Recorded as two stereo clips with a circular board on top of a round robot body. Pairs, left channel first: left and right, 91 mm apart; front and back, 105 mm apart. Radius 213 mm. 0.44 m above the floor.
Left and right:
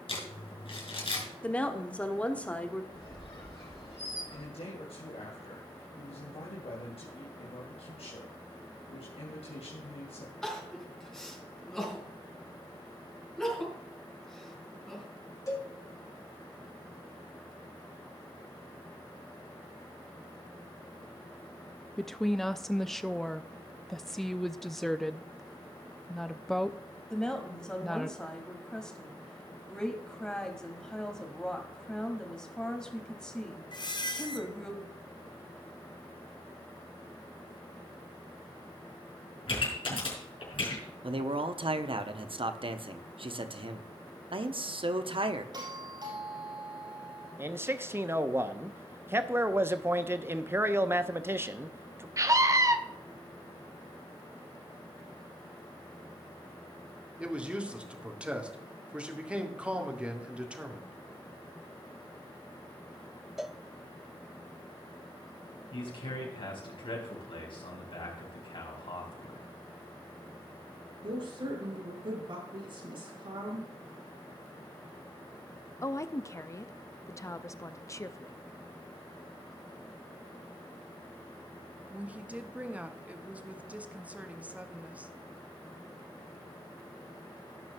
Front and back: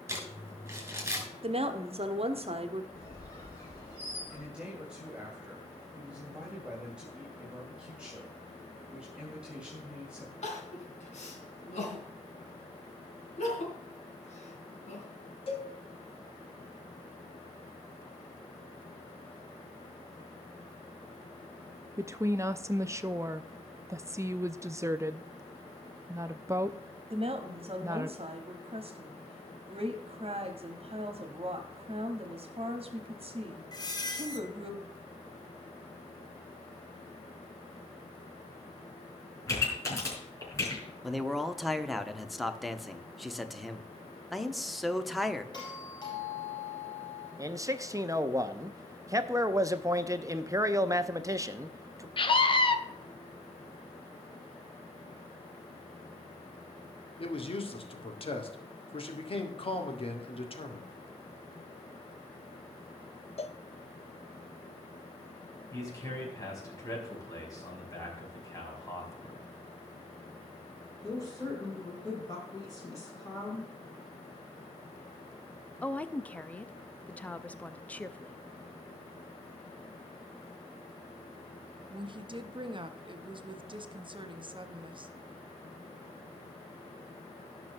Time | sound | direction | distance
0.1 | crumpling | 115° left | 5 m
1.4 | a woman speaking | 165° left | 1.4 m
2.9 | a squeak | 60° left | 6.5 m
4.3 | a man speaking | 100° left | 3 m
10.4 | crying | 5° left | 3.5 m
15.5 | a cowbell | 35° left | 4.5 m
22.0 | a woman speaking | 170° left | 0.7 m
27.1 | a woman speaking | 165° left | 1.8 m
33.7 | a squeak | 50° left | 1.3 m
39.5 | a pop | 60° left | 5 m
41.0 | a man speaking | 90° right | 1.2 m
45.5 | a doorbell | 50° right | 7.5 m
47.4 | a man speaking | 140° right | 1.1 m
52.2 | a scream | 35° right | 1.5 m
57.2 | a man speaking | 15° right | 2.5 m
63.4 | a cowbell | 5° right | 0.7 m
65.7 | a man speaking | 60° left | 5 m
71.0 | a woman speaking | 60° right | 7 m
75.8 | a woman speaking | 65° left | 0.9 m
81.9 | a woman speaking | 160° right | 1.1 m